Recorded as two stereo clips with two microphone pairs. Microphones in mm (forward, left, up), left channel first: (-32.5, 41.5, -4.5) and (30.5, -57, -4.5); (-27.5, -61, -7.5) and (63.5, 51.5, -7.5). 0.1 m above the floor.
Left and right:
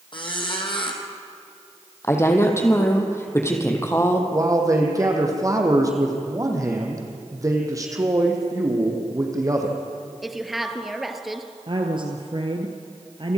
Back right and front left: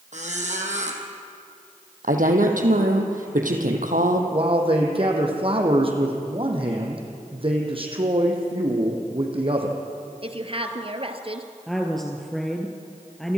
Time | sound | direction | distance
0.1 | a squeak | 80° left | 3 m
2.0 | a woman speaking | 55° left | 3.5 m
4.3 | a man speaking | straight ahead | 3.5 m
10.2 | a woman speaking | 30° left | 2 m
11.7 | a woman speaking | 40° right | 2.0 m